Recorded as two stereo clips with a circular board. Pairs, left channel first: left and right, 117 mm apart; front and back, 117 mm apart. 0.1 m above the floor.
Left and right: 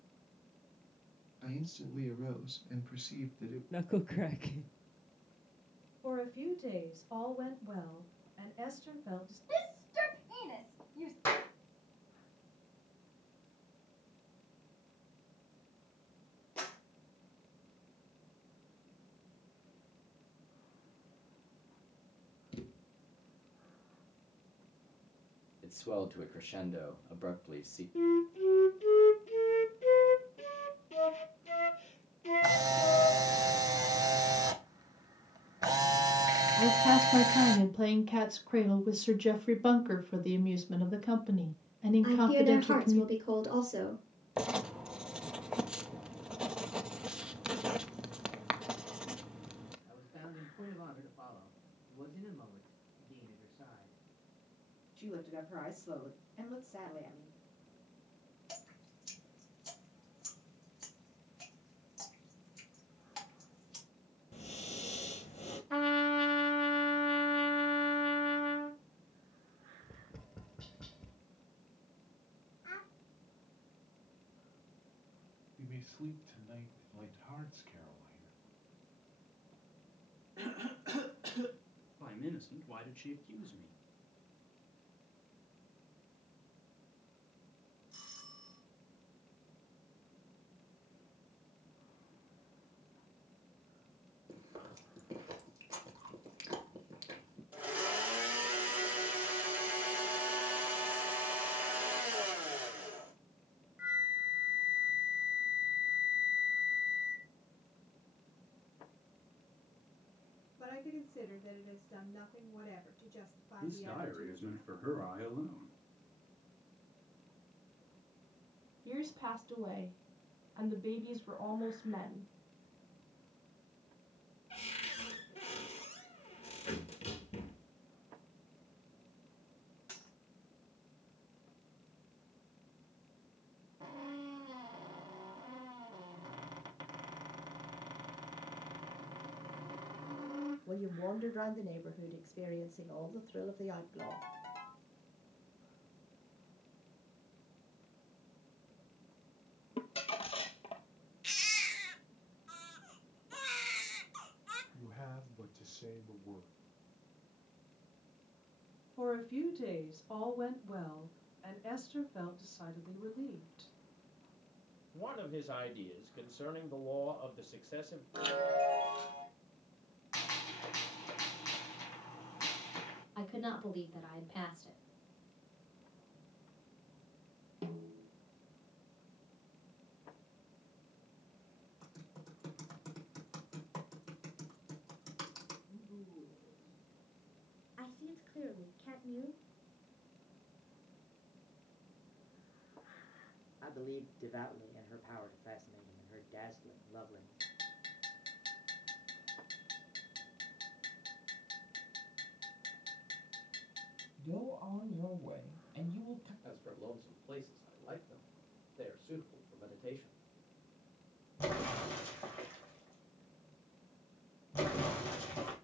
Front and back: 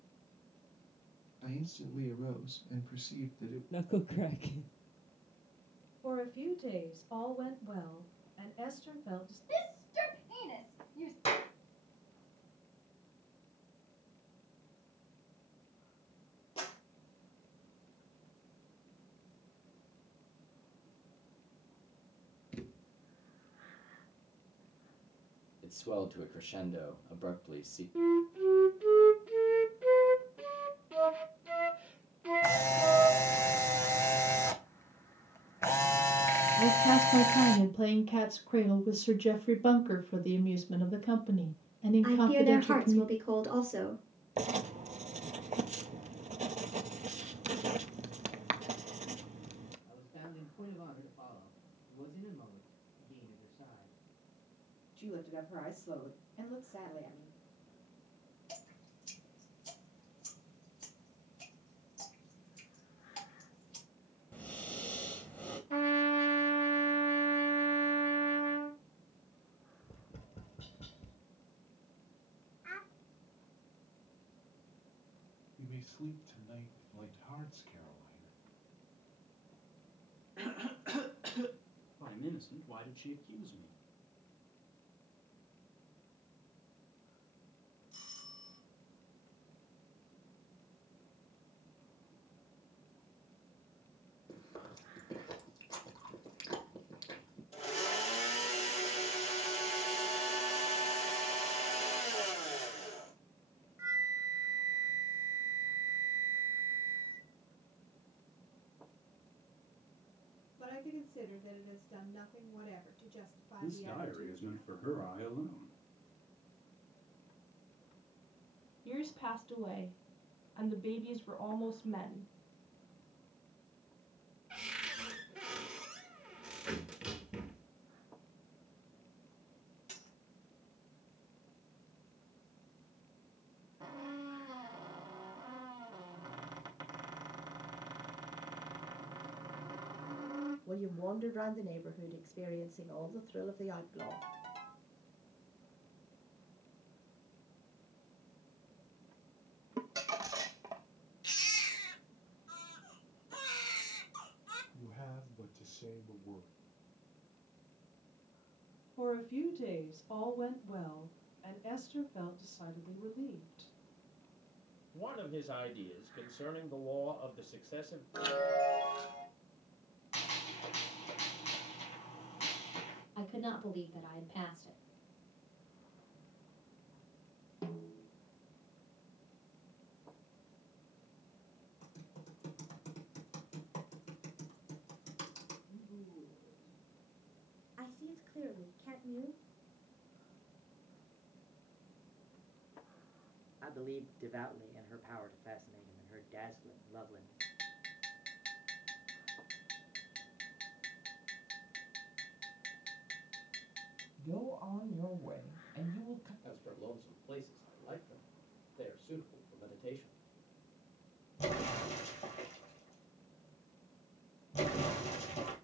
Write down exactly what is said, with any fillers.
I instantly arose and perceived that it knuckle cracking. For a few days, all went well, and Esther felt dis- Mister Penis! You... It swelled to a crescendo, abruptly see- I passed my time in playing cat's cradle with Sir Geoffrey Bunker for the amusement of the company, and in I fear their hearts commu- will be cold also. I was bound in point of honor to follow, and was in a moment again at her side. She lifted up her eyes slowly and looked sadly at me. You may sleep tonight with light hearts, Caroline. If I'm innocent, why did she accuse me? But I can consider that it has done nothing whatever to justify this the diary attitude. Is meant for her eye alone. Years passed away, and the babies were almost men. William wandered round the neighbourhood, experiencing all the thrill of the outlaw. You have but to say the word. For a few days, all went well, and Esther felt decidedly relieved. One of his ideas concerning the law of the successive... I could not believe that I had passed it. I see it clearly, can't you? I believed devoutly in her power to fascinate him and her dazzling loveliness. Go on your way, and you will... As for lonesome places, I like them. They are suitable for meditation.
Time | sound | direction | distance
1.4 | a man speaking | 5° left | 3 m
3.7 | a crack | 10° left | 0.5 m
6.0 | a woman speaking | 35° right | 2.5 m
9.5 | a shout | 10° left | 5 m
11.2 | a clap | 20° left | 3 m
16.6 | a clap | 15° left | 2.5 m
22.5 | a thud | 75° left | 0.7 m
25.6 | a man speaking | 25° left | 2.0 m
27.9 | a flute | 100° left | 0.6 m
32.4 | a camera shutter | 55° right | 0.8 m
36.6 | a woman speaking | 5° right | 2.5 m
42.0 | a woman speaking | 120° right | 1.8 m
44.4 | writing | 175° right | 0.5 m
49.9 | a man speaking | 5° left | 3.5 m
55.0 | a man speaking | straight ahead | 3 m
58.5 | dripping | straight ahead | 3 m
64.3 | breathing | 75° left | 1.3 m
65.7 | a trumpet | 5° left | 3.5 m
69.8 | tapping | 5° left | 0.9 m
72.6 | a child speaking | 75° left | 1.1 m
75.6 | a man speaking | 15° right | 2 m
80.4 | a cough | 120° right | 1.5 m
82.0 | a man speaking | 20° left | 1.9 m
87.9 | a doorbell | 10° right | 4.5 m
94.3 | chewing | 40° right | 2 m
97.5 | a blender | 15° right | 2.5 m
103.8 | a flute | 155° right | 1.2 m
110.6 | a woman speaking | 30° left | 3 m
113.6 | a man speaking | 15° right | 4.5 m
118.8 | a woman speaking | 35° right | 2.5 m
124.5 | a cupboard door | 100° left | 1.2 m
129.9 | a dropped coin | 20° left | 3.5 m
133.8 | a squeak | 135° right | 0.9 m
140.7 | a woman speaking | 45° left | 2.0 m
144.0 | a ringtone | 25° left | 2.5 m
149.8 | crumpling | 125° left | 0.6 m
151.2 | a baby crying | 5° left | 1.0 m
154.7 | a man speaking | straight ahead | 4.5 m
159.0 | a woman speaking | 5° left | 3 m
164.9 | a man speaking | 30° left | 2.5 m
168.1 | a chime | 50° right | 1.8 m
170.1 | a gunshot | 25° left | 3 m
173.2 | a woman speaking | 5° left | 3.5 m
177.6 | a snare drum | 55° right | 1.3 m
181.8 | typing on a keyboard | straight ahead | 4.5 m
185.7 | a woman speaking | 20° left | 4 m
187.8 | a woman speaking | 155° left | 1.8 m
193.6 | a man speaking | 120° left | 1.4 m
197.4 | a bell | 75° left | 0.5 m
204.2 | a man speaking | 120° right | 1.9 m
206.4 | a man speaking | 10° right | 3.5 m
211.4 | an explosion | 15° left | 3.5 m